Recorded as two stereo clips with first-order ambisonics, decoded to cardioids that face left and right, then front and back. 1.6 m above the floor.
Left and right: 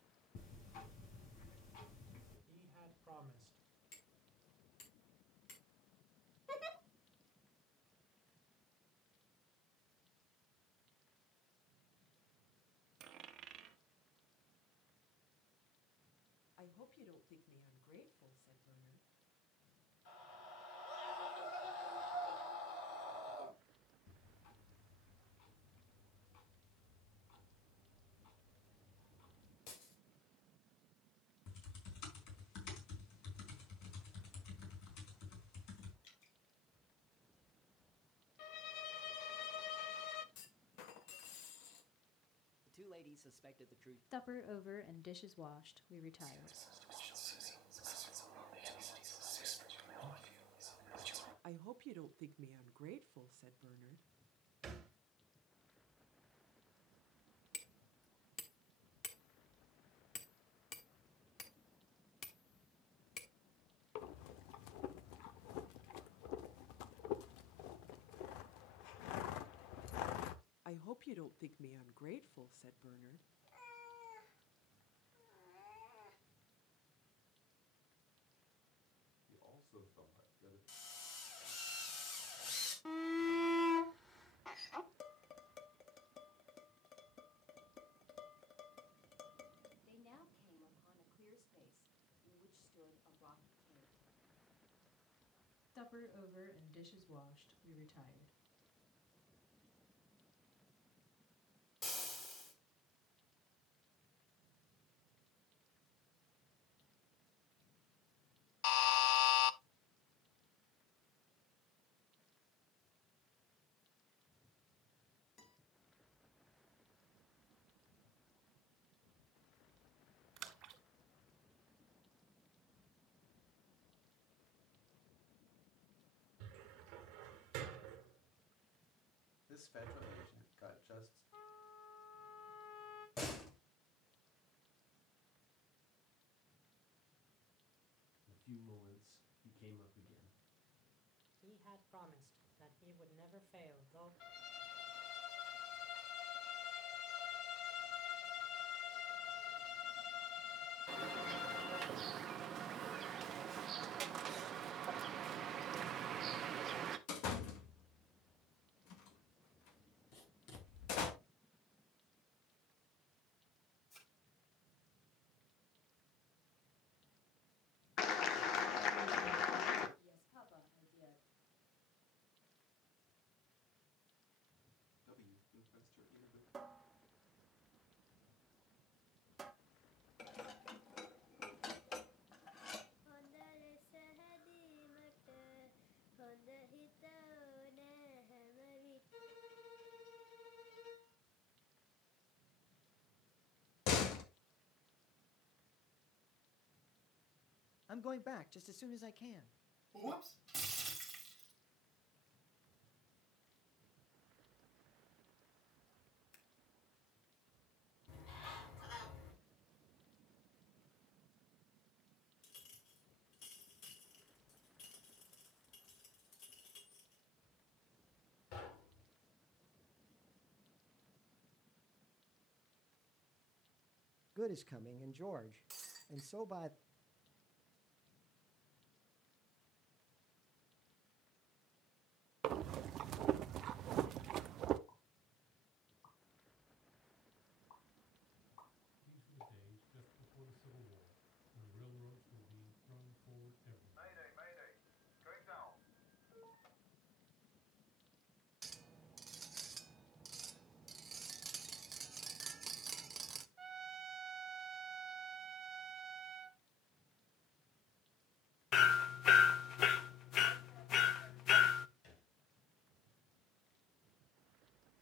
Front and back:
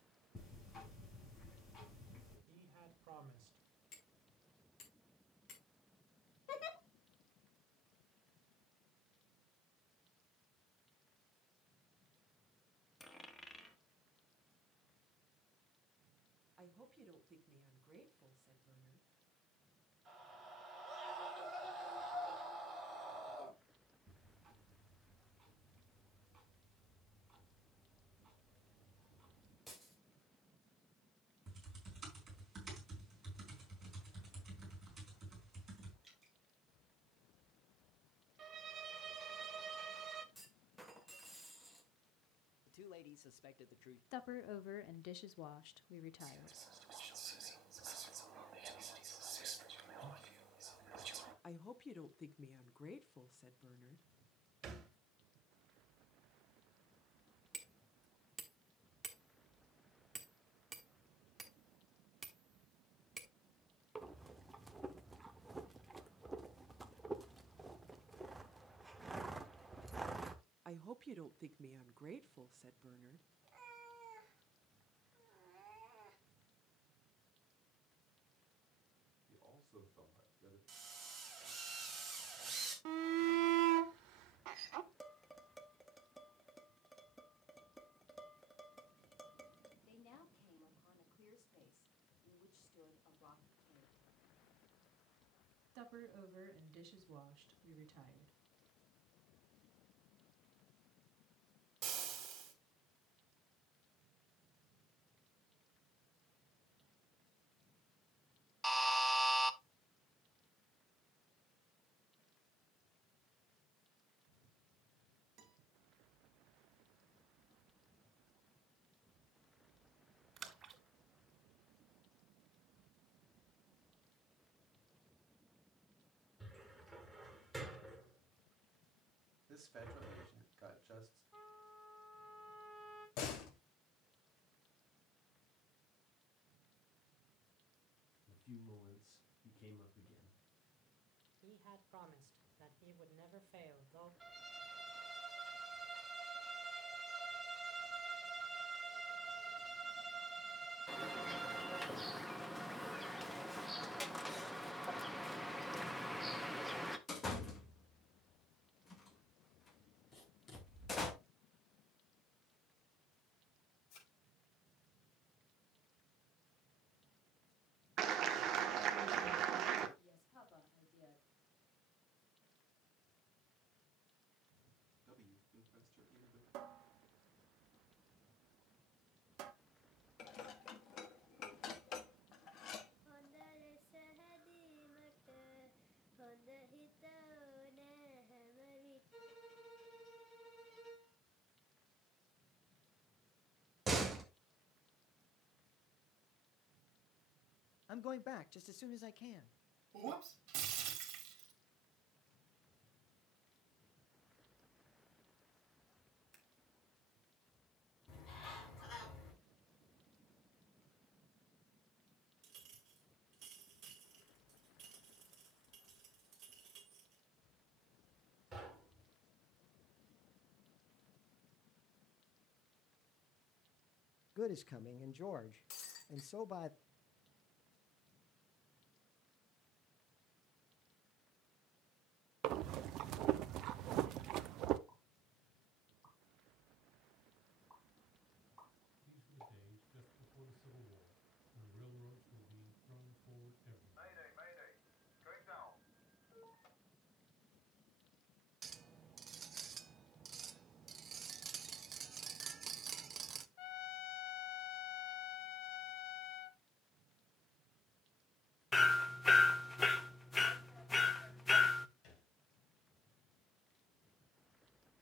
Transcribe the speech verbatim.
He had promised. I hope you don't think me ungrateful, said Werner. The two ladies suspected the truth. Supper over and dishes washed, we retired. I hope you don't think me ungrateful, said Bernard. I hope you don't think me ungrateful, said Bernard. He also thought that it... They now came upon a clear space in which stood a rocky cave. Supper over and dishes washed, we retired. This federal agent got just... In a few moments, he came up again. He had promised that he would never fail, though... I'm going back just as soon as I can. Whoops! Good is coming, and George. And so by...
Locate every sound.
0.3 s ticking: 70° left, 7.5 m
2.5 s a man speaking: 175° right, 2 m
3.9 s hammering: 55° left, 4 m
6.5 s a giggle: 10° left, 1.6 m
13.0 s a dropped coin: 80° right, 1.3 m
16.6 s a woman speaking: 105° left, 1.9 m
20.1 s a scream: 110° left, 6 m
24.1 s ticking: 110° left, 4.5 m
29.7 s breaking glass: 90° left, 4 m
31.5 s typing on a keyboard: 110° left, 4.5 m
36.0 s dripping: 100° left, 3.5 m
38.4 s a violin: 120° left, 0.9 m
40.4 s a clunk: 90° left, 1.4 m
42.7 s a man speaking: 5° right, 0.8 m
44.1 s a woman speaking: 30° left, 0.7 m
46.2 s whispering: 130° right, 2.5 m
51.4 s a woman speaking: 70° right, 0.7 m
54.6 s a thud: 145° right, 1.9 m
57.5 s hammering: 115° left, 1.3 m
64.0 s breathing: 100° left, 0.8 m
70.7 s a woman speaking: 110° left, 0.5 m
73.4 s a cat meowing: 125° left, 1.8 m
79.3 s a man speaking: 110° left, 3.5 m
80.7 s a drill: 115° left, 3.5 m
82.8 s a shout: 170° left, 1.0 m
85.0 s dishes clattering: 95° left, 0.8 m
89.9 s a woman speaking: 40° left, 2.5 m
95.8 s a woman speaking: 150° left, 2.5 m
101.8 s frying: 155° left, 2.5 m
108.6 s a buzzer: 90° left, 0.5 m
115.4 s a guitar: 145° left, 2.5 m
120.4 s a splash: 120° right, 2.5 m
126.4 s a cupboard door: 95° right, 1.4 m
129.5 s a man speaking: 120° left, 3.5 m
131.3 s a trumpet: 85° left, 7.5 m
133.2 s a door slam: 25° left, 2.5 m
138.3 s a man speaking: 65° left, 2.5 m
141.4 s a man speaking: 175° right, 1.9 m
144.2 s a violin: 100° left, 1.2 m
150.9 s a bird: 90° right, 0.7 m
157.1 s a door slam: 75° left, 2 m
160.1 s writing: 65° left, 8 m
163.9 s a thud: 20° left, 4 m
168.0 s a clap: 135° left, 1.2 m
170.0 s a woman speaking: 65° left, 3.5 m
175.1 s a man speaking: 105° left, 7.5 m
176.5 s a cupboard door: 165° right, 1.1 m
180.2 s dishes clattering: 35° left, 1.3 m
183.1 s singing: 95° left, 1.2 m
189.1 s a violin: 90° left, 7 m
193.9 s a door slam: 105° left, 1.7 m
197.9 s a man speaking: 35° left, 0.7 m
199.9 s breaking glass: straight behind, 2 m
206.3 s scissors: 110° left, 1.6 m
208.1 s a bird: 60° left, 5 m
212.4 s a clink: 135° left, 2.5 m
218.5 s knocking: 105° left, 3.5 m
224.4 s a man speaking: 15° right, 0.5 m
225.7 s breaking glass: 15° right, 3.5 m
232.4 s breathing: 140° right, 0.6 m
234.9 s a pop: 95° left, 3.5 m
239.1 s a man speaking: 70° left, 9 m
244.0 s a man speaking: 45° left, 3 m
248.6 s a clink: 145° right, 0.5 m
253.6 s a trumpet: 15° right, 0.9 m
258.7 s hammering: 75° left, 0.6 m
262.0 s a thud: 50° left, 4.5 m